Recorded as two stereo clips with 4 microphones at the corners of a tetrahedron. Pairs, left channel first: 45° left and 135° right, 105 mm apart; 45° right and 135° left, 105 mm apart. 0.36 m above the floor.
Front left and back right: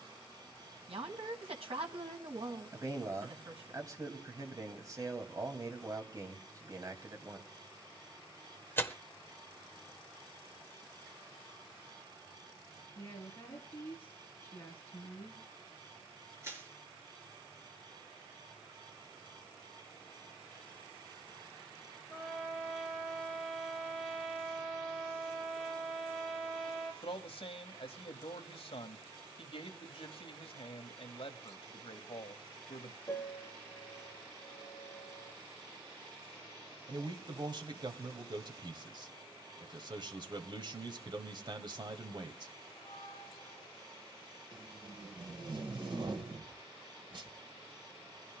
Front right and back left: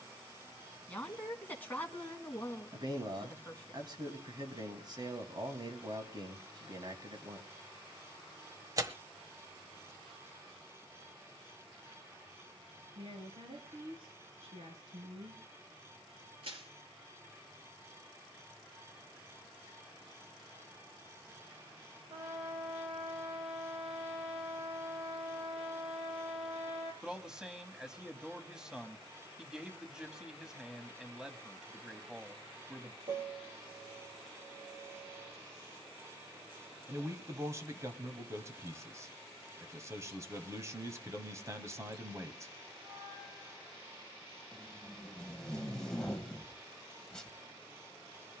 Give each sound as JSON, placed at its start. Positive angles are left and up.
{"t": 0.9, "sound": "a woman speaking", "azimuth_deg": -120, "distance_m": 2.5}
{"t": 2.7, "sound": "a man speaking", "azimuth_deg": 175, "distance_m": 3.0}
{"t": 8.8, "sound": "tearing paper", "azimuth_deg": 105, "distance_m": 1.3}
{"t": 12.9, "sound": "a woman speaking", "azimuth_deg": 115, "distance_m": 4.5}
{"t": 16.4, "sound": "crushing", "azimuth_deg": 160, "distance_m": 5.5}
{"t": 22.1, "sound": "a trumpet", "azimuth_deg": 140, "distance_m": 5.0}
{"t": 27.0, "sound": "a man speaking", "azimuth_deg": 55, "distance_m": 1.6}
{"t": 33.1, "sound": "a piano", "azimuth_deg": 110, "distance_m": 3.5}
{"t": 36.9, "sound": "a man speaking", "azimuth_deg": -170, "distance_m": 1.8}
{"t": 42.7, "sound": "a squeak", "azimuth_deg": 85, "distance_m": 4.5}
{"t": 44.5, "sound": "tape being pulled", "azimuth_deg": -125, "distance_m": 2.0}